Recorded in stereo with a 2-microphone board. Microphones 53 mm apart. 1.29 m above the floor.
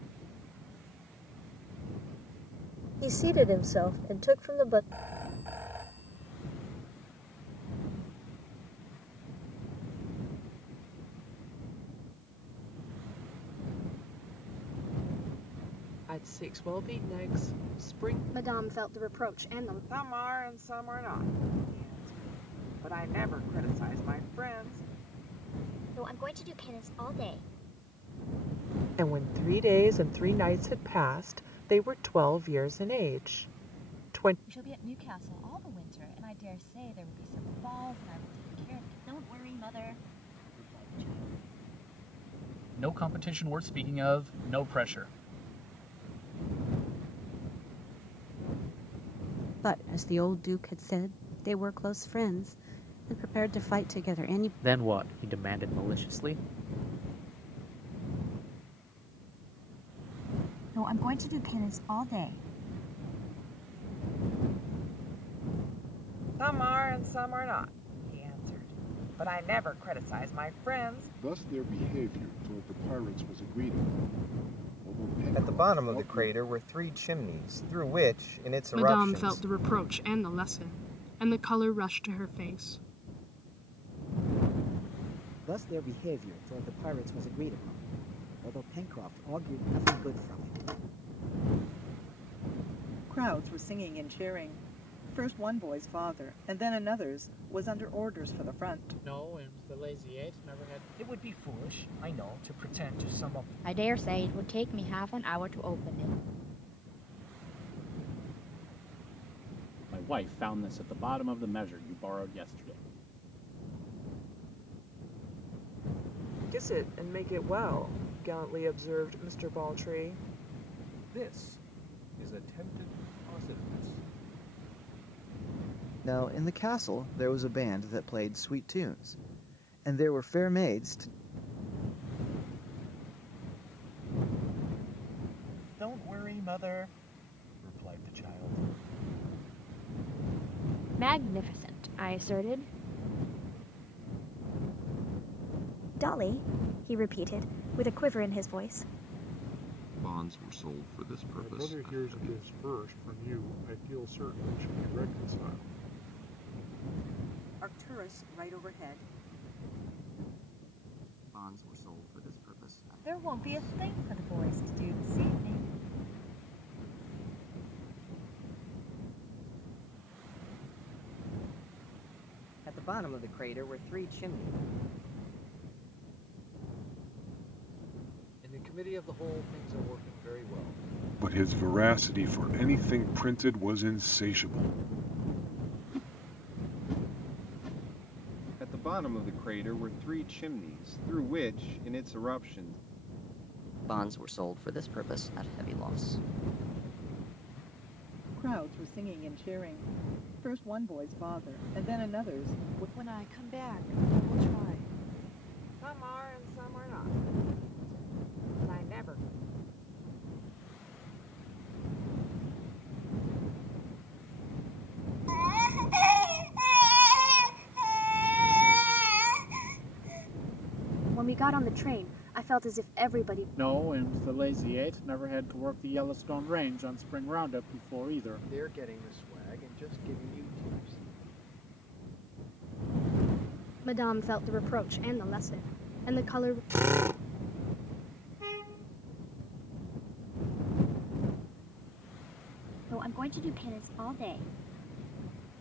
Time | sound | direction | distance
3.0 | a woman speaking | 85° right | ?
4.9 | a phone ringing | 40° right (ahead or behind) | ?
16.1 | a woman speaking | 10° right (ahead or behind) | ?
18.3 | a woman speaking | 75° right (ahead or behind) | ?
19.9 | a woman speaking | 50° right (ahead or behind) | ?
26.0 | a woman speaking | 10° left (ahead or behind) | ?
29.0 | a woman speaking | 60° right (ahead or behind) | ?
34.5 | a woman speaking | 15° right (ahead or behind) | ?
39.1 | a man speaking | 35° right (ahead or behind) | ?
42.8 | a man speaking | 20° right (ahead or behind) | ?
49.6 | a woman speaking | 70° left (ahead or behind) | ?
54.6 | a man speaking | 55° right (ahead or behind) | ?
60.8 | a woman speaking | 65° right (ahead or behind) | ?
66.4 | a woman speaking | 40° right (ahead or behind) | ?
71.2 | a man speaking | 25° right (ahead or behind) | ?
75.3 | a man speaking | 85° right | ?
78.7 | a woman speaking | 10° right (ahead or behind) | ?
85.5 | a man speaking | 60° right (ahead or behind) | ?
89.9 | keys jangling | 65° right (ahead or behind) | ?
93.1 | a woman speaking | 50° right (ahead or behind) | ?
99.0 | a man speaking | centre (ahead or behind) | ?
101.0 | a man speaking | 30° right (ahead or behind) | ?
103.6 | a woman speaking | 25° left (ahead or behind) | ?
109.9 | a man speaking | 5° right (ahead or behind) | ?
116.5 | a woman speaking | 65° right (ahead or behind) | ?
121.1 | a man speaking | 70° right (ahead or behind) | ?
126.0 | a man speaking | 70° left (ahead or behind) | ?
135.8 | a man speaking | 50° right (ahead or behind) | ?
141.0 | a woman speaking | 30° right (ahead or behind) | ?
145.9 | a woman speaking | 50° left (ahead or behind) | ?
150.0 | a man speaking | 15° right (ahead or behind) | ?
151.3 | a man speaking | 55° right (ahead or behind) | ?
157.6 | a woman speaking | 80° right | ?
161.3 | a man speaking | 70° right (ahead or behind) | ?
163.1 | a woman speaking | 40° right (ahead or behind) | ?
172.7 | a man speaking | 50° left (ahead or behind) | ?
178.4 | a man speaking | 5° left (ahead or behind) | ?
181.2 | a man speaking | 45° right (ahead or behind) | ?
185.9 | a whoosh | 10° right (ahead or behind) | ?
188.6 | a man speaking | 15° right (ahead or behind) | ?
193.9 | a man speaking | 10° left (ahead or behind) | ?
198.4 | a woman speaking | 30° right (ahead or behind) | ?
203.0 | a woman speaking | 15° right (ahead or behind) | ?
205.8 | a woman speaking | centre (ahead or behind) | ?
215.3 | a baby crying | 35° right (ahead or behind) | ?
221.1 | a woman speaking | 60° right (ahead or behind) | ?
223.6 | a man speaking | 70° right (ahead or behind) | ?
228.5 | a man speaking | 25° right (ahead or behind) | ?
233.8 | a woman speaking | 55° left (ahead or behind) | ?
236.7 | a drill | 50° right (ahead or behind) | ?
238.4 | a trumpet | 80° right | ?
242.9 | a woman speaking | 35° right (ahead or behind) | ?